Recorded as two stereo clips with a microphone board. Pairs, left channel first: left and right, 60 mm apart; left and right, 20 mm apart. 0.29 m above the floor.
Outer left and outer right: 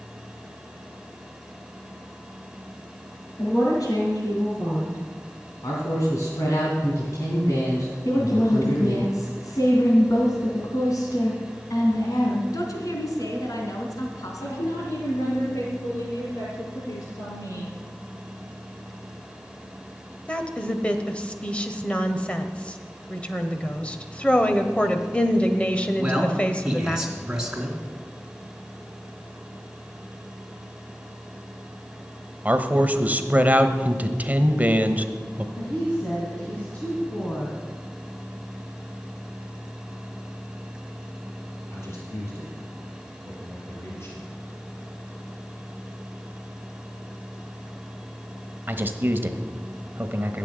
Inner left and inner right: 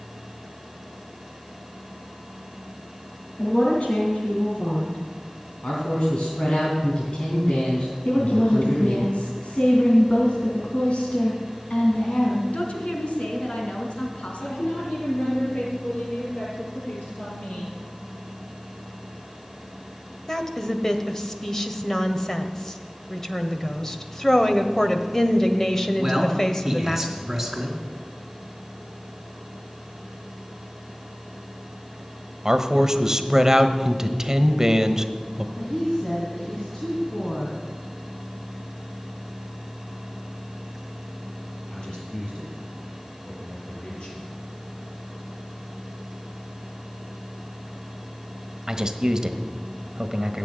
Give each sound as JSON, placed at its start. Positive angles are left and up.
{"t": 3.4, "sound": "a woman speaking", "side_deg": 70, "distance_m": 5.0}
{"t": 5.6, "sound": "a man speaking", "side_deg": 55, "distance_m": 3.0}
{"t": 8.1, "sound": "a woman speaking", "side_deg": 65, "distance_m": 2.5}
{"t": 12.5, "sound": "a woman speaking", "side_deg": 65, "distance_m": 3.0}
{"t": 14.4, "sound": "a woman speaking", "side_deg": 75, "distance_m": 5.5}
{"t": 20.3, "sound": "a woman speaking", "side_deg": 20, "distance_m": 1.2}
{"t": 26.0, "sound": "a man speaking", "side_deg": -10, "distance_m": 3.5}
{"t": 32.5, "sound": "a man speaking", "side_deg": -25, "distance_m": 1.0}
{"t": 35.5, "sound": "a woman speaking", "side_deg": 25, "distance_m": 2.5}
{"t": 41.7, "sound": "a man speaking", "side_deg": 45, "distance_m": 5.5}
{"t": 48.7, "sound": "a man speaking", "side_deg": -35, "distance_m": 1.2}